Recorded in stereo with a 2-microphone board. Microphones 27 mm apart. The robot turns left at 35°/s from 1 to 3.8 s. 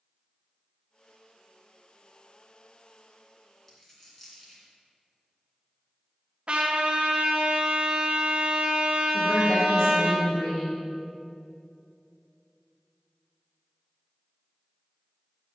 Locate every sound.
3.7 s a dropped coin: 15° left (ahead or behind), 2 m; by 4.7 s 20° left (ahead or behind), 2 m
6.5 s a trumpet: 40° right (ahead or behind), 0.9 m
9.1 s a woman speaking: 40° left (ahead or behind), 1.8 m